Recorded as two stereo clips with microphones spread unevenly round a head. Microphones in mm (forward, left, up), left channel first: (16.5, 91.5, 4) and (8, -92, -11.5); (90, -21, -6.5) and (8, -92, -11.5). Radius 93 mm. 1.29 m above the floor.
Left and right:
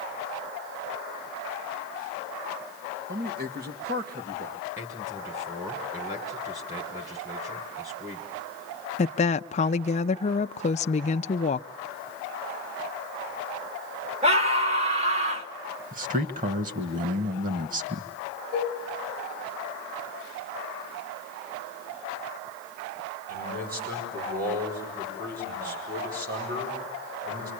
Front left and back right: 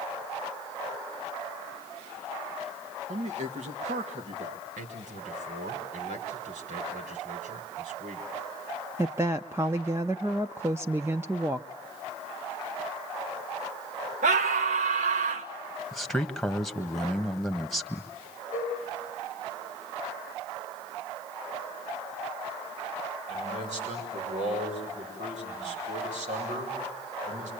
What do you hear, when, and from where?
3.1 s a man speaking: 135° right, 1.9 m
4.8 s a man speaking: 165° right, 4 m
9.0 s a woman speaking: 145° left, 0.6 m
14.2 s a scream: 150° right, 1.5 m
15.9 s a man speaking: 50° right, 1.7 m
18.5 s dishes clattering: 70° right, 8 m
23.3 s a man speaking: 140° right, 7.5 m